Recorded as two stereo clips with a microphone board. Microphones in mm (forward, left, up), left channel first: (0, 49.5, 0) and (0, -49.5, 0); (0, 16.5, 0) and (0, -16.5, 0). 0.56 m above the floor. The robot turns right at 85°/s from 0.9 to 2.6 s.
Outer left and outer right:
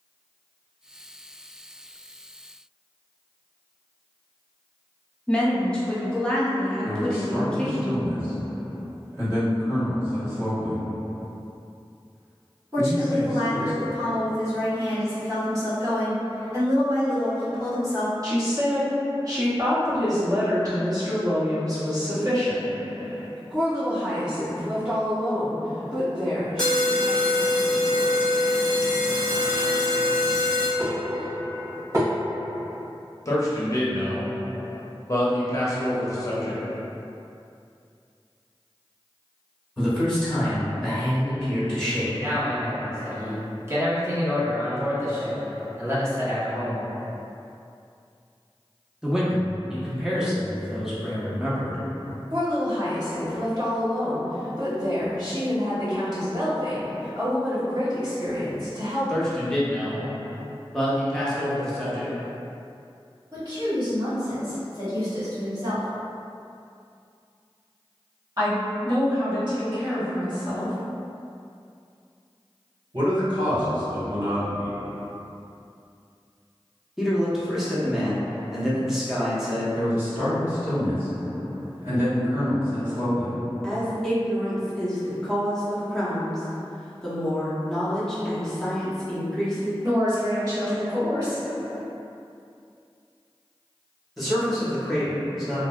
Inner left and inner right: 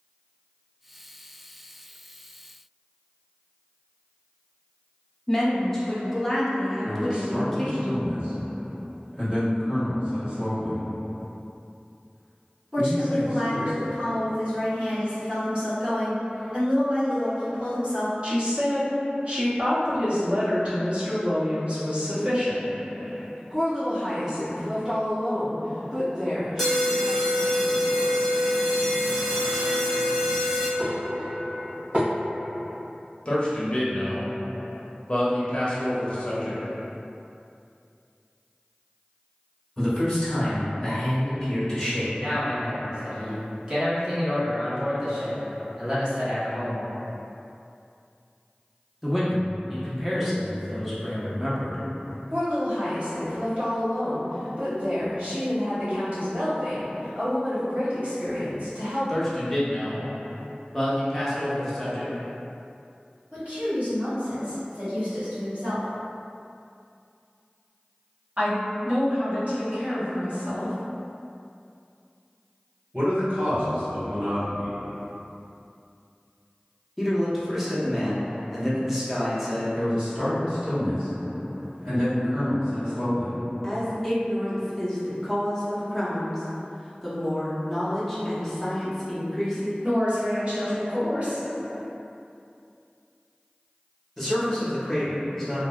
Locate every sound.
5.3 s a woman speaking: 10° left (ahead or behind), 0.6 m
6.8 s a man speaking: 25° right (ahead or behind), 1.3 m
12.7 s a woman speaking: 30° right (ahead or behind), 1.8 m
18.2 s a woman speaking: 40° right (ahead or behind), 1.0 m
23.5 s a woman speaking: 10° right (ahead or behind), 0.9 m
26.6 s an alarm: 10° left (ahead or behind), 0.9 m
30.8 s dishes clattering: 35° right (ahead or behind), 1.5 m
33.2 s a man speaking: 35° left (ahead or behind), 0.6 m
39.8 s a man speaking: 5° left (ahead or behind), 1.2 m
42.2 s a man speaking: 25° right (ahead or behind), 1.0 m
49.0 s a man speaking: 5° right (ahead or behind), 0.7 m
52.3 s a woman speaking: 40° right (ahead or behind), 1.8 m
59.1 s a man speaking: 5° left (ahead or behind), 0.7 m
63.3 s a woman speaking: 40° right (ahead or behind), 1.8 m
68.4 s a woman speaking: 45° right (ahead or behind), 1.6 m
72.9 s a man speaking: 55° right (ahead or behind), 1.6 m
77.0 s a man speaking: 5° right (ahead or behind), 0.6 m
79.7 s a man speaking: 25° right (ahead or behind), 1.9 m
83.6 s a woman speaking: 5° left (ahead or behind), 0.9 m
89.8 s a woman speaking: 35° right (ahead or behind), 1.5 m
94.2 s a man speaking: centre (ahead or behind), 1.1 m